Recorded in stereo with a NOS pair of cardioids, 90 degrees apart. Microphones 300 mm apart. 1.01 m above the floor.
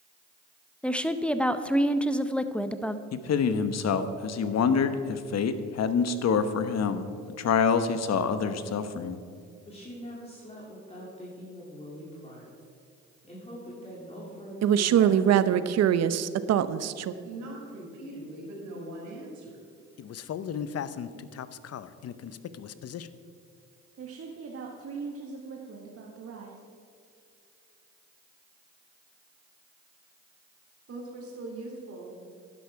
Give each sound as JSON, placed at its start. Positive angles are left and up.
{"t": 0.8, "sound": "a woman speaking", "azimuth_deg": 5, "distance_m": 0.7}
{"t": 3.1, "sound": "a man speaking", "azimuth_deg": 60, "distance_m": 1.0}
{"t": 9.7, "sound": "a woman speaking", "azimuth_deg": 20, "distance_m": 2.5}
{"t": 14.6, "sound": "a woman speaking", "azimuth_deg": -60, "distance_m": 0.7}
{"t": 17.2, "sound": "a woman speaking", "azimuth_deg": -70, "distance_m": 5.0}
{"t": 20.0, "sound": "a man speaking", "azimuth_deg": 55, "distance_m": 0.7}
{"t": 24.0, "sound": "a woman speaking", "azimuth_deg": -50, "distance_m": 1.5}
{"t": 30.9, "sound": "a woman speaking", "azimuth_deg": -50, "distance_m": 3.5}